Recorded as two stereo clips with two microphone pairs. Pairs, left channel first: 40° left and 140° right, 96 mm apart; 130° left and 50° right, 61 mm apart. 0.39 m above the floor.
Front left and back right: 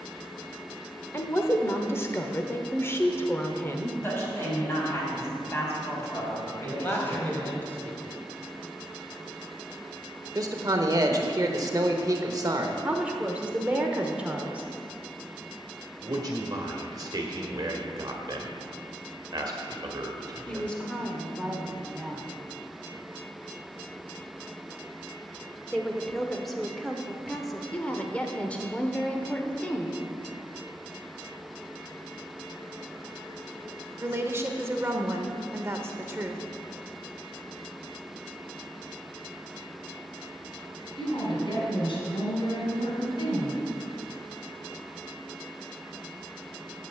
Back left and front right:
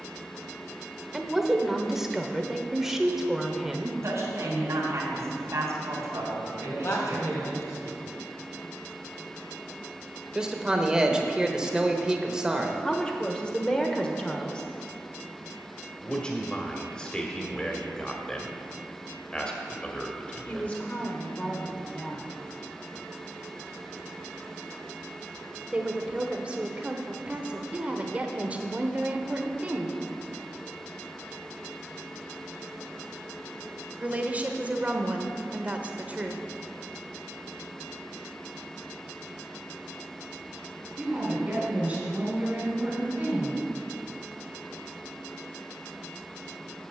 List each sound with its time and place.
1.1 s a woman speaking: 25° left, 0.9 m
4.0 s a woman speaking: 20° right, 3.5 m
6.6 s a man speaking: 105° left, 2.5 m
10.3 s a man speaking: 120° right, 0.9 m
12.8 s a woman speaking: 165° left, 1.0 m
16.0 s a man speaking: 165° right, 1.5 m
20.5 s a woman speaking: 100° left, 1.2 m
25.7 s a woman speaking: 40° right, 0.8 m
27.7 s a woman speaking: 20° right, 1.0 m
34.0 s a woman speaking: 90° right, 0.9 m
41.0 s a woman speaking: 15° left, 3.5 m